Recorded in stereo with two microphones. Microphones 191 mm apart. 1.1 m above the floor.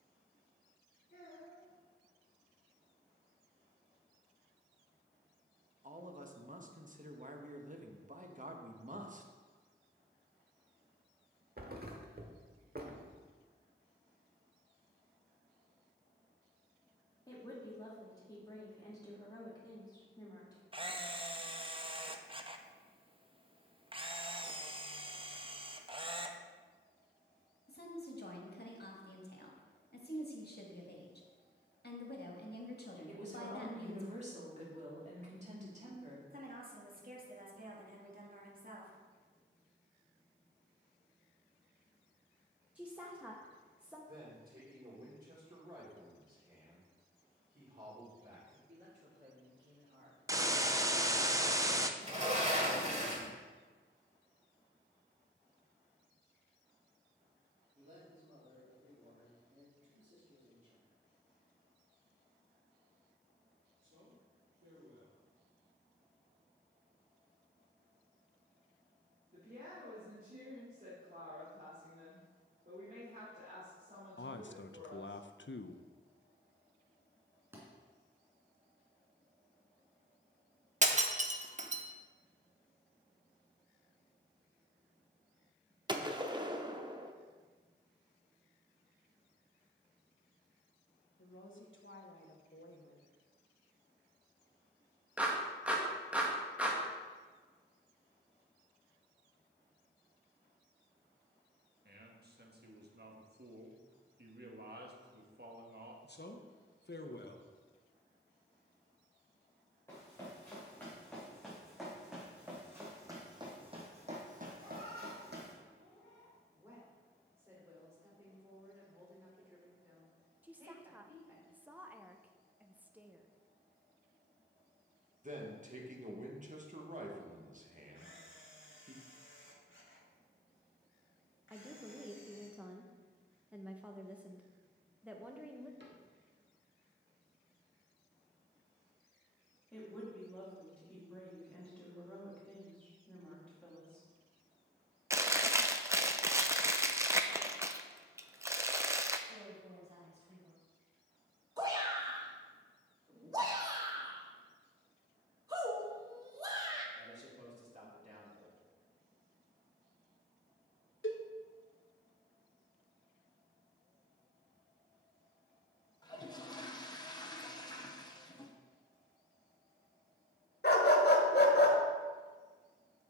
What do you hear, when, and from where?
1.1 s a child speaking: 45° left (ahead or behind), 2.5 m
5.8 s a man speaking: 40° right (ahead or behind), 0.9 m
11.6 s a thud: 50° right (ahead or behind), 1.1 m
17.3 s a woman speaking: 20° left (ahead or behind), 2.5 m
20.7 s a camera shutter: 25° right (ahead or behind), 0.5 m
27.7 s a woman speaking: 55° left (ahead or behind), 1.6 m
33.1 s a woman speaking: 35° right (ahead or behind), 2.5 m
36.3 s a woman speaking: 45° right (ahead or behind), 2 m
42.8 s a woman speaking: 5° right (ahead or behind), 1.0 m
44.1 s a man speaking: 50° right (ahead or behind), 3 m
48.7 s a man speaking: 75° right (ahead or behind), 3.5 m
50.3 s a hiss: 15° right (ahead or behind), 0.5 m
52.0 s a sliding door: 35° right (ahead or behind), 1.4 m
57.8 s a man speaking: 35° right (ahead or behind), 3 m
63.8 s a man speaking: 75° right (ahead or behind), 4 m
69.3 s a woman speaking: 45° right (ahead or behind), 2.5 m
74.2 s a man speaking: 70° left (ahead or behind), 0.5 m
77.5 s a thud: 10° right (ahead or behind), 2.5 m
80.8 s breaking glass: 35° right (ahead or behind), 0.8 m
85.9 s a gunshot: 20° right (ahead or behind), 0.7 m
91.2 s a woman speaking: 75° left (ahead or behind), 1.2 m
95.2 s a clap: 5° right (ahead or behind), 1.2 m
101.8 s a man speaking: 55° right (ahead or behind), 1.3 m
106.0 s a man speaking: 55° left (ahead or behind), 0.8 m
109.9 s running footsteps: 10° left (ahead or behind), 4 m; by 115.5 s 60° right (ahead or behind), 2 m
114.6 s a cat meowing: 70° right (ahead or behind), 4 m
116.5 s a woman speaking: 15° right (ahead or behind), 3 m
120.4 s a woman speaking: 10° right (ahead or behind), 0.6 m
125.2 s a man speaking: 40° right (ahead or behind), 1.3 m
128.0 s a camera shutter: 75° left (ahead or behind), 1.4 m
131.5 s a woman speaking: 5° right (ahead or behind), 1.0 m
135.8 s a cupboard door: 65° right (ahead or behind), 1.5 m
139.7 s a woman speaking: 5° left (ahead or behind), 2.5 m
145.1 s chewing: 15° right (ahead or behind), 0.5 m
149.3 s a woman speaking: 30° right (ahead or behind), 4 m
151.6 s a shout: 20° right (ahead or behind), 1.6 m
157.0 s a man speaking: 40° right (ahead or behind), 2.5 m
161.0 s a cowbell: 75° left (ahead or behind), 0.8 m
166.0 s a toilet flushing: 20° left (ahead or behind), 0.7 m
170.6 s a dog barking: 55° left (ahead or behind), 1.2 m